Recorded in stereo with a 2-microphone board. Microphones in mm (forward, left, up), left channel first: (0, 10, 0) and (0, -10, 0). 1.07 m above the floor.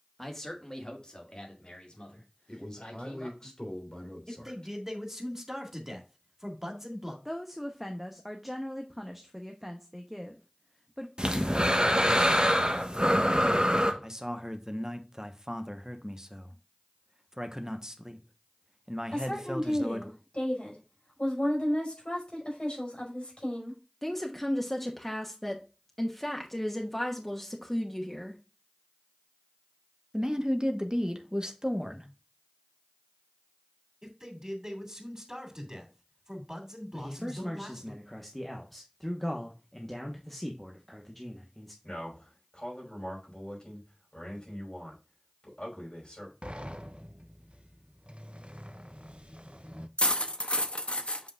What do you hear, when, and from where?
0.2 s a man speaking: 10° left (ahead or behind), 1.6 m; by 3.5 s 60° left (ahead or behind), 5.5 m
2.5 s a man speaking: 30° left (ahead or behind), 3 m
4.3 s a man speaking: 15° right (ahead or behind), 2 m
7.2 s a woman speaking: 5° right (ahead or behind), 0.9 m
11.2 s breathing: 45° right (ahead or behind), 1.1 m
14.0 s a man speaking: 25° right (ahead or behind), 1.0 m
19.1 s a woman speaking: 55° left (ahead or behind), 5 m
24.0 s a woman speaking: 5° left (ahead or behind), 1.0 m
30.1 s a woman speaking: 35° right (ahead or behind), 1.2 m
34.0 s a man speaking: 30° right (ahead or behind), 2.5 m
36.9 s a man speaking: 5° left (ahead or behind), 1.1 m
41.8 s a man speaking: 45° left (ahead or behind), 5.5 m
46.4 s a sliding door: 60° right (ahead or behind), 0.7 m
50.0 s cutlery clinking: 60° left (ahead or behind), 0.7 m